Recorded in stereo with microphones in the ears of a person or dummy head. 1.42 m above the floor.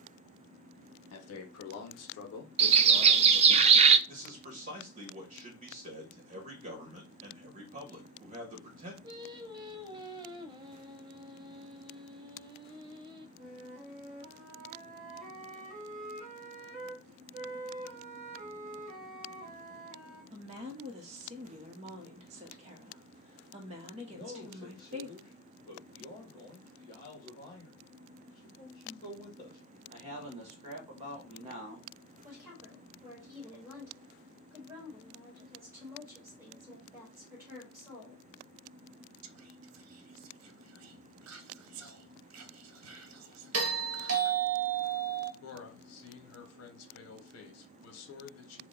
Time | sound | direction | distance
1.1 | a man speaking | 85° left | 1.2 m
2.6 | a bird | 35° right (ahead or behind) | 0.5 m
4.1 | a man speaking | 45° right (ahead or behind) | 1.3 m
9.0 | singing | 20° right (ahead or behind) | 0.7 m
13.4 | a flute | 45° right (ahead or behind) | 1.8 m
20.3 | a woman speaking | 35° right (ahead or behind) | 0.9 m
24.1 | a man speaking | 20° left (ahead or behind) | 1.8 m
29.9 | a man speaking | 35° right (ahead or behind) | 1.4 m
32.2 | a woman speaking | 15° right (ahead or behind) | 1.9 m
39.2 | whispering | 80° right | 0.7 m
43.5 | a doorbell | 80° right | 0.8 m
45.4 | a man speaking | 80° left | 1.4 m